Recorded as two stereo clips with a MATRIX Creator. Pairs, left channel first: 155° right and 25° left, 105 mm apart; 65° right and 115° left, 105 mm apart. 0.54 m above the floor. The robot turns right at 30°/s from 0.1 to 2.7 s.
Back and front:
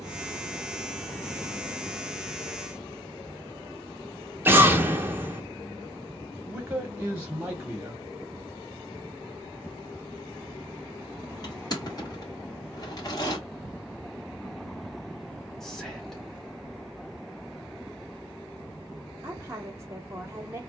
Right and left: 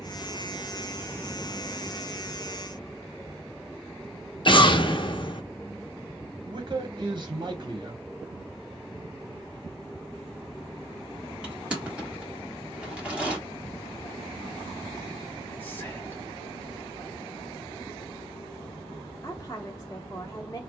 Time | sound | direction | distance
4.5 | an explosion | 45° right | 0.7 m
6.5 | a man speaking | 100° left | 0.9 m
11.4 | crushing | 175° right | 1.4 m
15.6 | whispering | 80° right | 0.9 m
19.2 | a woman speaking | 25° right | 0.8 m